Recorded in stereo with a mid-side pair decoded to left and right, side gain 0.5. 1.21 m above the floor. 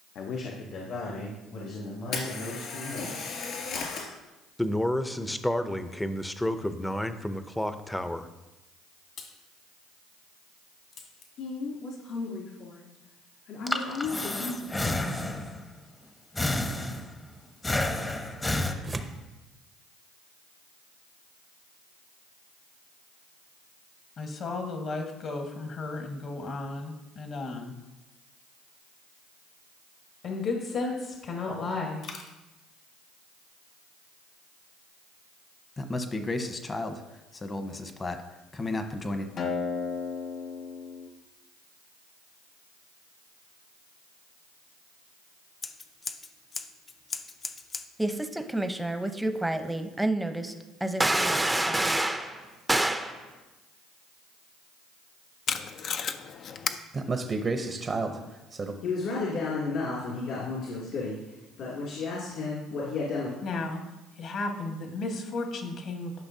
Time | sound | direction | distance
0.1 | a man speaking | 65° left | 0.7 m
2.1 | a camera shutter | 60° left | 2.5 m
4.6 | a man speaking | 5° left | 0.7 m
9.2 | a crack | 65° left | 2 m
11.4 | a woman speaking | 70° left | 3 m
13.7 | breathing | 20° left | 0.9 m
18.8 | tearing paper | 25° right | 0.7 m
24.2 | a woman speaking | 55° left | 1.4 m
30.2 | a woman speaking | 60° left | 1.5 m
32.0 | a dropped coin | 65° left | 2 m
35.8 | a man speaking | 25° left | 1.0 m
39.4 | a guitar | 55° left | 1.5 m
45.6 | scissors | 35° left | 0.6 m
48.0 | a woman speaking | 5° right | 0.8 m
51.0 | a gunshot | 10° right | 0.6 m
55.5 | tape being pulled | 55° left | 0.5 m
56.9 | a man speaking | 35° right | 0.8 m
58.8 | a man speaking | 65° left | 2.5 m
63.4 | a woman speaking | 60° left | 1.7 m